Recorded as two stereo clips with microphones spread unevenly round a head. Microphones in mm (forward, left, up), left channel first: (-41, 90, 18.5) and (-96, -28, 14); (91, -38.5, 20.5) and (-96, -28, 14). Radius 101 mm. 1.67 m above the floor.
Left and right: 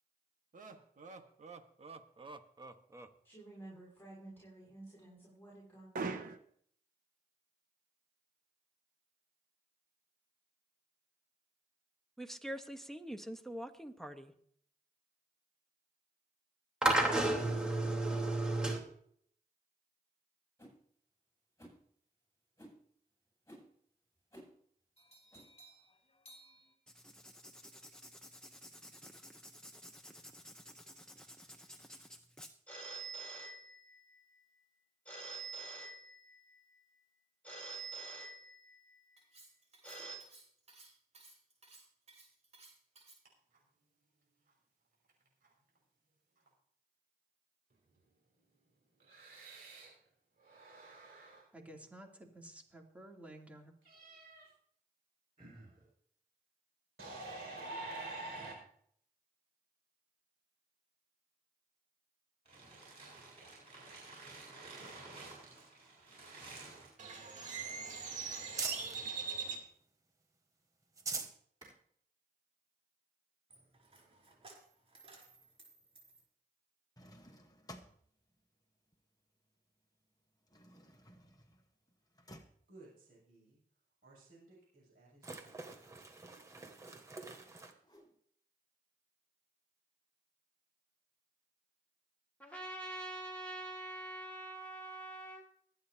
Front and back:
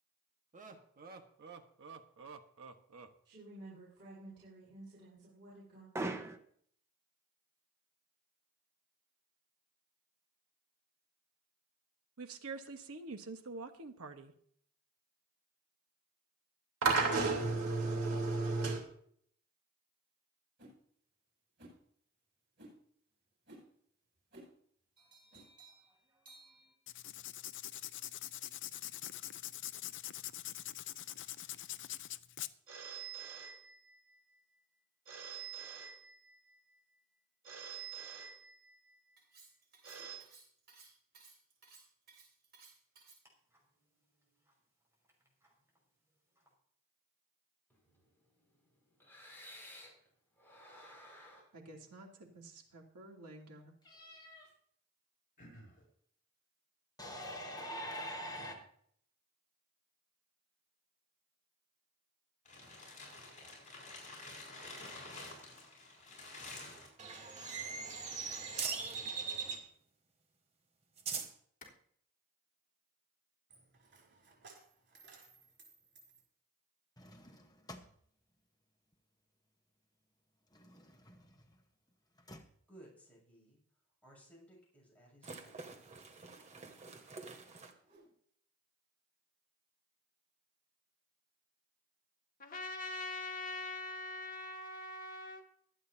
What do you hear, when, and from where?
0.5 s laughter: 130° right, 1.6 m; by 3.1 s 170° left, 1.3 m
3.2 s a woman speaking: 140° left, 7 m
6.0 s hammering: 110° right, 1.0 m
12.2 s a woman speaking: 150° left, 1.3 m
16.8 s a drill: 160° left, 3 m
20.6 s a whoosh: 135° left, 8.5 m
25.0 s a bell: 110° left, 2.5 m
26.9 s writing: 20° right, 0.5 m
32.7 s a phone ringing: 145° left, 5.5 m
39.2 s cutlery clinking: 150° right, 7.5 m
43.2 s ticking: 105° right, 5.5 m
47.7 s breathing: 80° right, 5.5 m
51.5 s a woman speaking: 165° left, 3 m
53.8 s a cat meowing: 70° right, 7 m
55.4 s throat clearing: 50° right, 8.5 m
57.0 s a shout: 75° right, 5 m
62.5 s crumpling: 55° right, 7.5 m
67.0 s a bird: 130° right, 2.5 m
68.6 s crumpling: 160° right, 1.7 m
71.6 s a clap: 45° right, 4 m
73.5 s a dropped coin: 155° right, 5 m
77.0 s a drawer: 45° left, 0.9 m
82.7 s a woman speaking: 85° right, 7.5 m
85.2 s a rattle: 165° right, 1.6 m
87.8 s a whoosh: 125° left, 5.5 m
92.4 s a trumpet: 10° right, 1.5 m